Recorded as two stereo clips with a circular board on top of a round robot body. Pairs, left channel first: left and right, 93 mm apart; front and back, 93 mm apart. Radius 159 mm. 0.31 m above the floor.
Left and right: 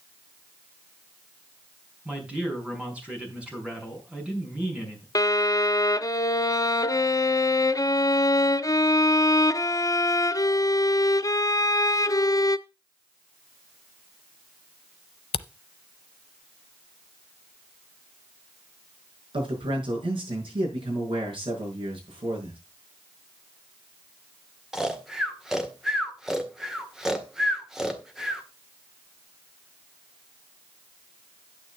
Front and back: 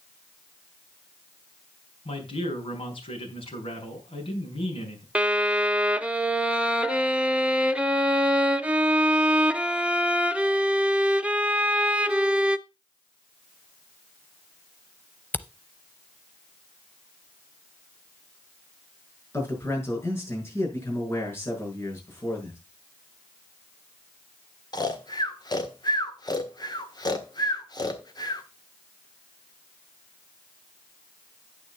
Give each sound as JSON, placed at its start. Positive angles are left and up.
{"t": 2.0, "sound": "a man speaking", "azimuth_deg": -15, "distance_m": 5.5}
{"t": 5.2, "sound": "a violin", "azimuth_deg": 110, "distance_m": 1.0}
{"t": 15.3, "sound": "a camera shutter", "azimuth_deg": 70, "distance_m": 0.6}
{"t": 19.3, "sound": "a man speaking", "azimuth_deg": -65, "distance_m": 5.5}
{"t": 24.7, "sound": "snoring", "azimuth_deg": -5, "distance_m": 2.0}